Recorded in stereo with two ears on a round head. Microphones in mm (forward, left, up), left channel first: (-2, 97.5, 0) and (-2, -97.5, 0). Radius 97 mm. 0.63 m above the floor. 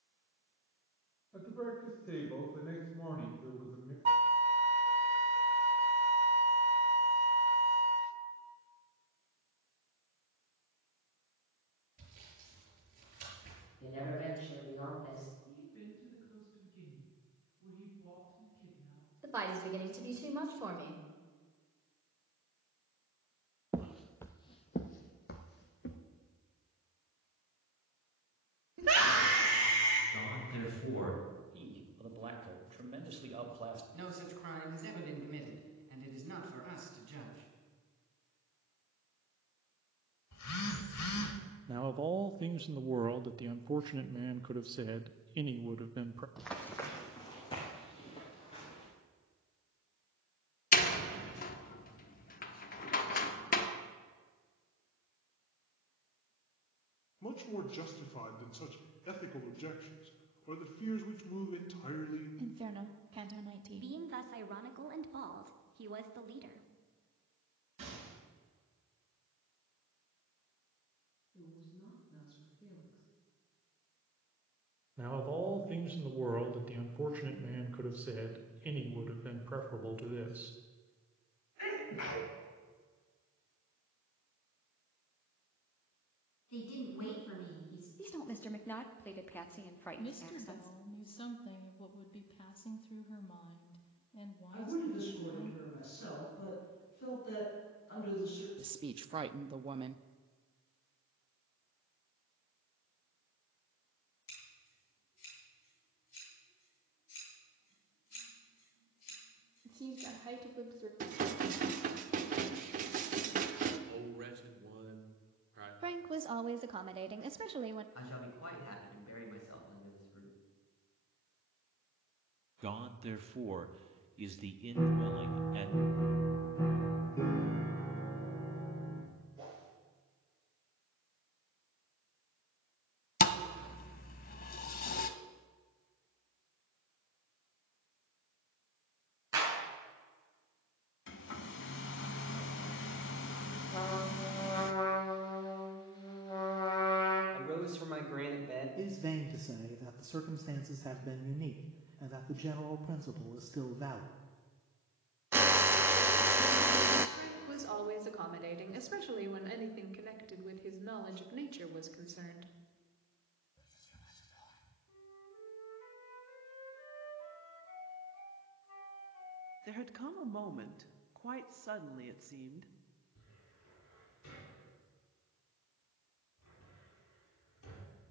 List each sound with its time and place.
1.3 s a man speaking: 10° left (ahead or behind), 2.5 m
4.0 s a flute: 30° right (ahead or behind), 0.5 m
12.0 s sawing: 40° right (ahead or behind), 5.5 m
13.8 s a woman speaking: 35° left (ahead or behind), 7 m
15.4 s a woman speaking: 50° left (ahead or behind), 8 m
19.2 s a woman speaking: 15° right (ahead or behind), 2.5 m
23.7 s footsteps: 15° right (ahead or behind), 0.8 m; by 25.9 s 55° left (ahead or behind), 1.7 m
28.8 s a scream: 70° right (ahead or behind), 2.5 m
30.1 s a man speaking: 65° left (ahead or behind), 3 m
31.5 s a man speaking: 30° right (ahead or behind), 2.5 m
33.9 s a man speaking: 60° right (ahead or behind), 4 m
40.3 s a phone buzzing: 85° left, 1.4 m
41.7 s a man speaking: 20° right (ahead or behind), 0.5 m
46.4 s running footsteps: centre (ahead or behind), 1.4 m; by 48.9 s 25° left (ahead or behind), 5 m
50.7 s a door slam: 40° left (ahead or behind), 1.0 m
57.2 s a man speaking: 25° left (ahead or behind), 1.6 m
62.4 s a woman speaking: 25° right (ahead or behind), 1.1 m
63.8 s a woman speaking: 50° right (ahead or behind), 1.2 m
67.8 s a gunshot: 30° right (ahead or behind), 6.5 m
71.3 s a woman speaking: 25° left (ahead or behind), 6.5 m
75.0 s a man speaking: 10° right (ahead or behind), 1.9 m
81.6 s a sneeze: 80° left, 3.5 m
86.5 s a woman speaking: 75° left (ahead or behind), 5.5 m
88.0 s a woman speaking: 10° left (ahead or behind), 1.1 m
90.0 s a woman speaking: 25° left (ahead or behind), 1.2 m
94.5 s a woman speaking: 50° left (ahead or behind), 6 m
98.6 s a woman speaking: 25° right (ahead or behind), 0.6 m
104.3 s scissors: 65° left (ahead or behind), 8.5 m
109.7 s a woman speaking: 20° right (ahead or behind), 1.4 m
111.0 s dishes clattering: 40° right (ahead or behind), 1.0 m
113.9 s a man speaking: 50° right (ahead or behind), 1.8 m
115.8 s a woman speaking: 25° right (ahead or behind), 0.6 m
118.0 s a man speaking: 80° left, 3 m
122.6 s a man speaking: 30° right (ahead or behind), 0.7 m
124.8 s a piano: 15° left (ahead or behind), 3.5 m
129.4 s a whoosh: 25° right (ahead or behind), 4 m
133.2 s a thud: 40° left (ahead or behind), 0.7 m
139.3 s a clap: 15° right (ahead or behind), 6 m
141.1 s a hair dryer: 60° left (ahead or behind), 0.8 m
143.7 s a trumpet: 20° left (ahead or behind), 1.8 m
147.3 s a man speaking: 5° right (ahead or behind), 3 m
148.8 s a man speaking: 15° right (ahead or behind), 0.8 m
155.3 s a drill: 10° right (ahead or behind), 0.5 m
157.2 s a woman speaking: 45° right (ahead or behind), 1.6 m
163.6 s whispering: 20° left (ahead or behind), 1.0 m
164.9 s a flute: 75° left (ahead or behind), 2 m
169.7 s a woman speaking: 45° right (ahead or behind), 0.8 m
173.2 s a cupboard door: 80° left, 6 m